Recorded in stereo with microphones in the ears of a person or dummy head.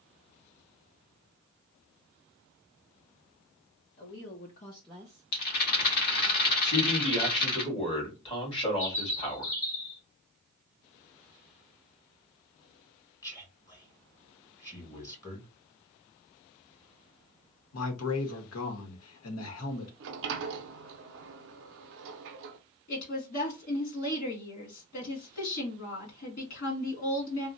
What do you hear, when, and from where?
4.0 s a woman speaking: 65° left (ahead or behind), 1.0 m; by 5.2 s 35° right (ahead or behind), 0.7 m
5.3 s a rattle: 55° left (ahead or behind), 1.4 m
6.6 s a man speaking: 35° left (ahead or behind), 2 m
8.8 s a bird: 25° left (ahead or behind), 1.8 m
13.2 s a man speaking: 20° left (ahead or behind), 1.3 m
17.7 s a man speaking: 80° left, 0.9 m
20.0 s a sliding door: 65° right (ahead or behind), 0.5 m
22.9 s a woman speaking: 65° left (ahead or behind), 2.0 m